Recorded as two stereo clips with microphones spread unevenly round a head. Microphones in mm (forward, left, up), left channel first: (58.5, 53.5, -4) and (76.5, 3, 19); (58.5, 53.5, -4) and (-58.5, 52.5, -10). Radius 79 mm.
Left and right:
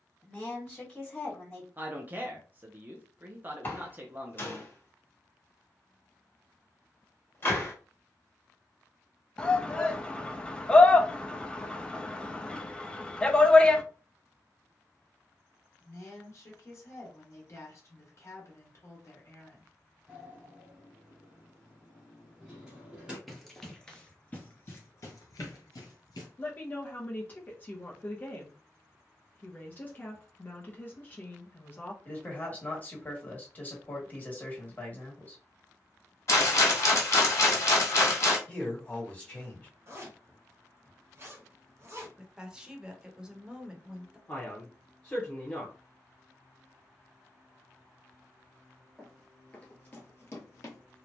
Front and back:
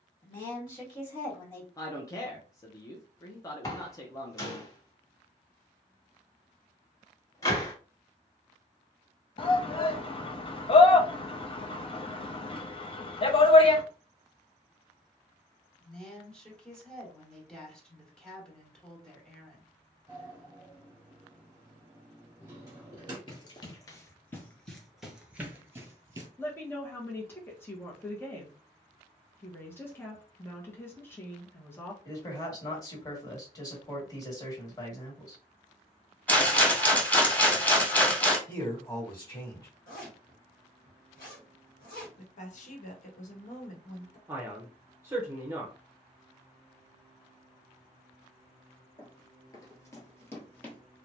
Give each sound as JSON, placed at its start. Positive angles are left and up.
{"t": 0.2, "sound": "a woman speaking", "azimuth_deg": 50, "distance_m": 1.5}
{"t": 1.8, "sound": "a man speaking", "azimuth_deg": 5, "distance_m": 0.5}
{"t": 3.6, "sound": "a door slam", "azimuth_deg": 60, "distance_m": 1.6}
{"t": 9.4, "sound": "a shout", "azimuth_deg": 45, "distance_m": 0.7}
{"t": 15.8, "sound": "a woman speaking", "azimuth_deg": 85, "distance_m": 1.2}
{"t": 20.1, "sound": "a sliding door", "azimuth_deg": -120, "distance_m": 1.1}
{"t": 23.3, "sound": "running footsteps", "azimuth_deg": -10, "distance_m": 1.3}
{"t": 26.4, "sound": "a woman speaking", "azimuth_deg": 70, "distance_m": 0.8}
{"t": 32.0, "sound": "a man speaking", "azimuth_deg": 60, "distance_m": 1.7}
{"t": 36.3, "sound": "a rattle", "azimuth_deg": 70, "distance_m": 1.6}
{"t": 38.5, "sound": "a man speaking", "azimuth_deg": 60, "distance_m": 1.7}
{"t": 39.9, "sound": "a zipper", "azimuth_deg": -25, "distance_m": 1.1}
{"t": 42.2, "sound": "a woman speaking", "azimuth_deg": 15, "distance_m": 1.0}
{"t": 44.3, "sound": "a man speaking", "azimuth_deg": 120, "distance_m": 0.7}
{"t": 49.0, "sound": "running footsteps", "azimuth_deg": -20, "distance_m": 1.1}